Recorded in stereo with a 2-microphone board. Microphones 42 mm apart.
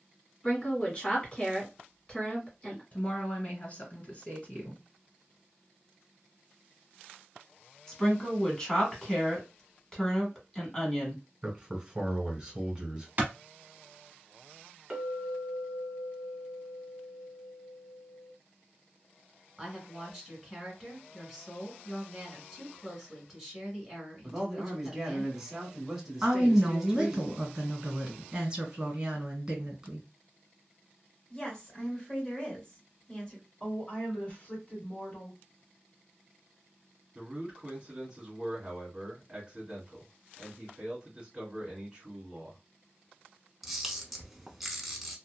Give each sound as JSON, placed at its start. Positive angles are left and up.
{"t": 0.4, "sound": "a woman speaking", "side_deg": 25, "distance_m": 1.5}
{"t": 2.9, "sound": "a woman speaking", "side_deg": 35, "distance_m": 1.6}
{"t": 7.9, "sound": "a woman speaking", "side_deg": 15, "distance_m": 1.1}
{"t": 11.4, "sound": "a man speaking", "side_deg": -15, "distance_m": 1.4}
{"t": 13.2, "sound": "a clap", "side_deg": -40, "distance_m": 1.0}
{"t": 14.9, "sound": "a clink", "side_deg": -5, "distance_m": 1.2}
{"t": 19.6, "sound": "a woman speaking", "side_deg": 0, "distance_m": 1.1}
{"t": 24.2, "sound": "a man speaking", "side_deg": -10, "distance_m": 1.1}
{"t": 26.2, "sound": "a woman speaking", "side_deg": -15, "distance_m": 1.6}
{"t": 31.3, "sound": "a woman speaking", "side_deg": 25, "distance_m": 1.7}
{"t": 33.6, "sound": "a woman speaking", "side_deg": 35, "distance_m": 1.8}
{"t": 37.1, "sound": "a man speaking", "side_deg": -15, "distance_m": 1.7}
{"t": 43.6, "sound": "a camera shutter", "side_deg": -5, "distance_m": 0.6}